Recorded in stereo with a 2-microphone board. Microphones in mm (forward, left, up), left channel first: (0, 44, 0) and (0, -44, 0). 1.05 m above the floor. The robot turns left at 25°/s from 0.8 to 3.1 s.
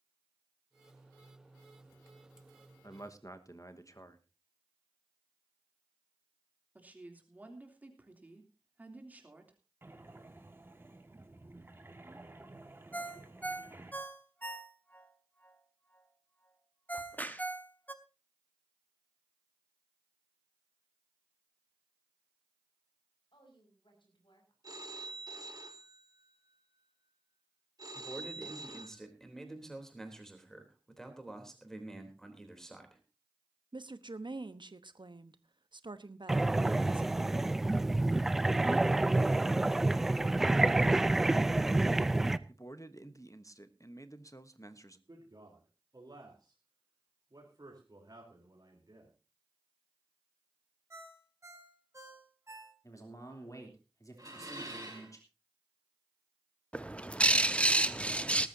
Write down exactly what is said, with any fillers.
I must not deny the charge. But she is wonderfully pretty, and in short, oh, you wretched dwarf. Boarded in the instant and made themselves masters of her, without the loss of a man on either side. Mister Germain, she exclaimed, starting back. Boarded in the instant and made themselves masters. Good God, alas, what first will happen when I am dead? There was a long wait, as if to see the image.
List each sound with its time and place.
2.8 s a man speaking: 45° left (ahead or behind), 1.3 m; by 4.2 s 40° left (ahead or behind), 1.3 m
6.8 s a woman speaking: 20° right (ahead or behind), 3 m
9.8 s breathing: 25° right (ahead or behind), 1.8 m
12.9 s a ringtone: 20° left (ahead or behind), 1.1 m
16.9 s a crack: 20° left (ahead or behind), 1.2 m
23.3 s a woman speaking: 70° left (ahead or behind), 6 m
24.6 s a phone ringing: 45° right (ahead or behind), 1.7 m
27.9 s a man speaking: 5° left (ahead or behind), 3.5 m
33.7 s a woman speaking: 65° right (ahead or behind), 1.1 m
36.3 s breathing: 5° right (ahead or behind), 0.5 m
42.5 s a man speaking: 40° left (ahead or behind), 1.1 m
45.1 s a man speaking: 45° right (ahead or behind), 3.5 m
50.9 s a ringtone: 35° right (ahead or behind), 2.5 m
52.8 s a man speaking: 40° left (ahead or behind), 3 m
54.2 s dishes clattering: 40° right (ahead or behind), 5.5 m
56.7 s a bird: 15° left (ahead or behind), 0.8 m